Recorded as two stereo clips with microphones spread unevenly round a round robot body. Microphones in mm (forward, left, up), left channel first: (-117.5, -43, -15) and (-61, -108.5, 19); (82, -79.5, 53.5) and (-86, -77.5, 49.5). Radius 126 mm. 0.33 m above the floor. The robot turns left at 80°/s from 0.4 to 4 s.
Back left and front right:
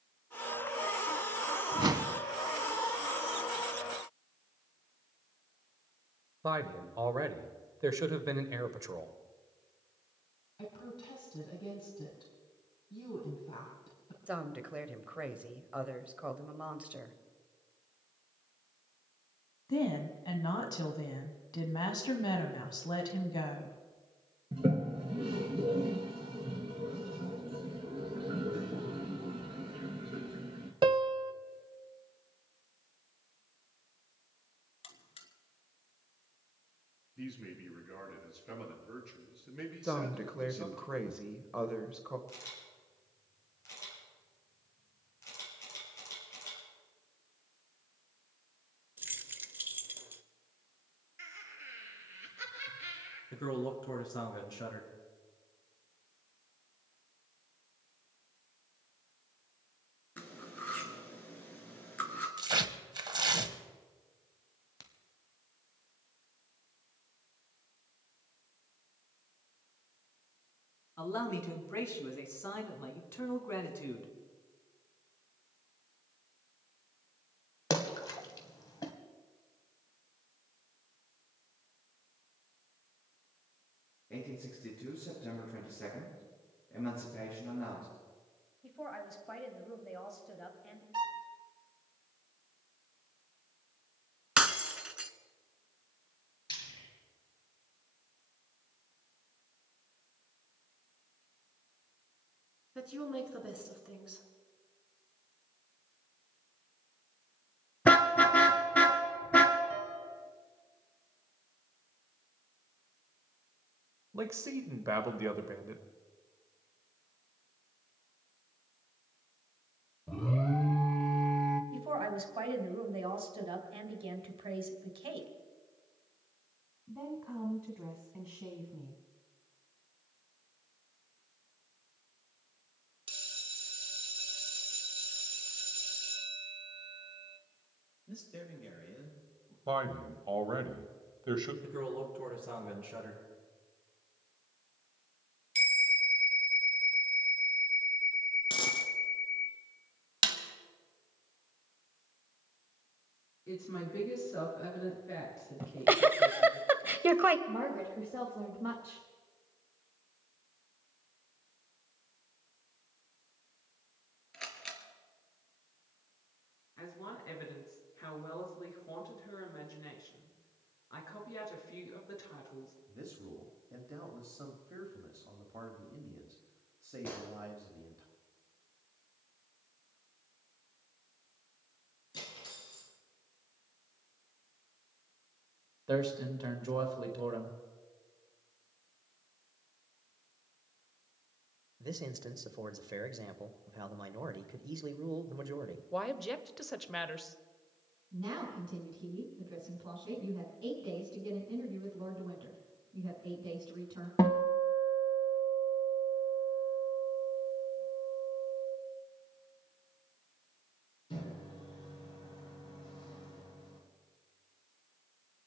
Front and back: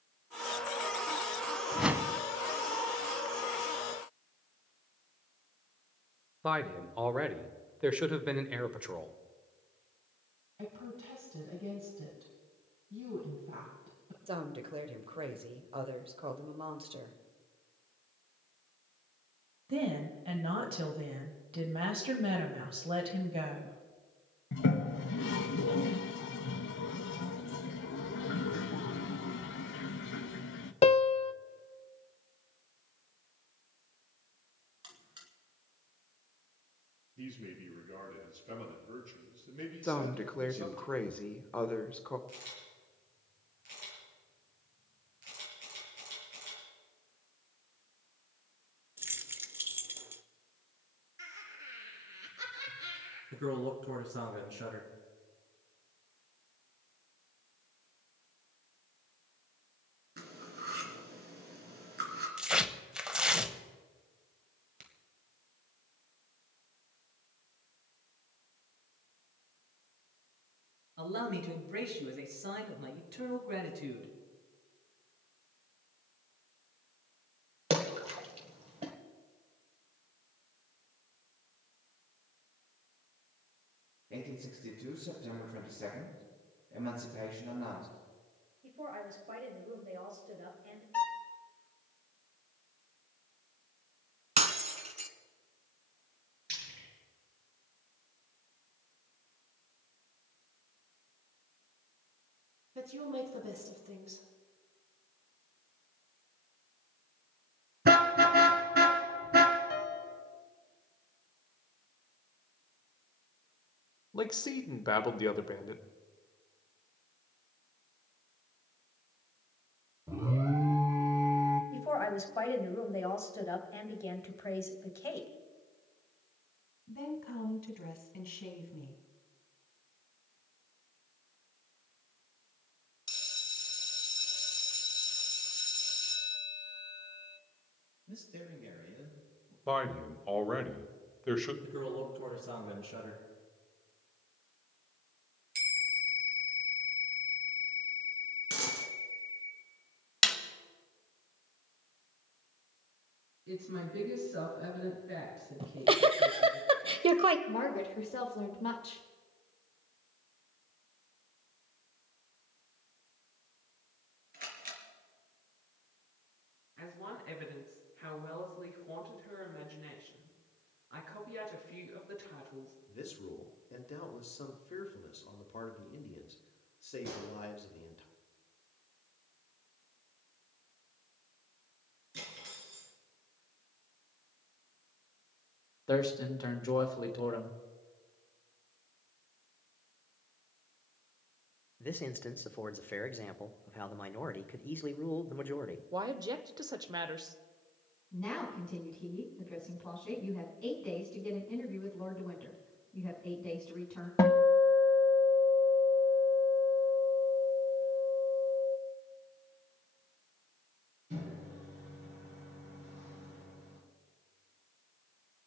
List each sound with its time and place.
1.7 s a whoosh: 85° right, 0.7 m; by 2.2 s 125° right, 0.7 m
6.4 s a man speaking: 105° right, 1.1 m
10.6 s a woman speaking: 130° left, 3.5 m
14.3 s a woman speaking: 140° right, 1.5 m
19.7 s a woman speaking: 125° left, 2 m
24.5 s a toilet flushing: 5° left, 0.6 m
30.8 s a piano: 25° right, 0.6 m
34.8 s a buzzer: 110° left, 0.9 m
37.2 s a man speaking: 135° right, 6.5 m
39.8 s a woman speaking: 75° left, 1.0 m
42.3 s a camera shutter: 175° right, 6 m
49.0 s keys jangling: 140° right, 0.6 m
51.2 s laughter: 110° right, 6 m
53.3 s a man speaking: 165° left, 3.5 m
60.2 s cutlery clinking: 160° right, 3.5 m
62.4 s tearing paper: 95° right, 1.1 m
64.8 s a crack: 150° left, 1.5 m
71.0 s a man speaking: 175° right, 3 m
77.7 s a splash: 130° left, 1.6 m
84.1 s a man speaking: 160° right, 5.5 m
88.6 s a woman speaking: 160° right, 2.5 m
90.9 s a violin: 80° right, 2 m
94.4 s breaking glass: 130° right, 1.3 m
96.5 s frying: 155° left, 7.5 m
102.8 s a woman speaking: 135° right, 5 m
107.8 s a car horn: 155° right, 2 m
109.7 s a piano: 20° right, 1.0 m
114.1 s a man speaking: 20° left, 0.9 m
120.1 s an alarm: 130° left, 1.2 m
121.7 s a woman speaking: 75° right, 2.5 m
126.9 s a woman speaking: 40° left, 1.7 m
133.1 s a bell: 65° right, 1.0 m
138.1 s a man speaking: 150° right, 7.5 m
139.7 s a man speaking: 90° right, 1.5 m
141.6 s a man speaking: 125° right, 7 m
145.6 s a bell: 165° right, 3.5 m
148.5 s a dropped coin: 150° left, 1.6 m
150.2 s a snare drum: 90° right, 1.9 m
153.5 s a woman speaking: straight behind, 5.5 m
155.6 s a giggle: 130° right, 0.9 m
157.5 s a woman speaking: 35° left, 1.1 m
164.3 s a camera shutter: 145° right, 3.5 m
166.8 s a woman speaking: 170° left, 4.5 m
172.9 s a man speaking: 25° left, 1.2 m
177.1 s a gunshot: 165° right, 4 m
182.1 s cutlery clinking: 160° left, 3.5 m
185.9 s a man speaking: 30° right, 1.1 m
191.8 s a man speaking: 70° right, 0.9 m
195.9 s a woman speaking: 160° left, 0.9 m
198.1 s a woman speaking: 85° right, 4.5 m
204.2 s a guitar: 75° left, 0.8 m
211.1 s a microwave: 130° left, 3.5 m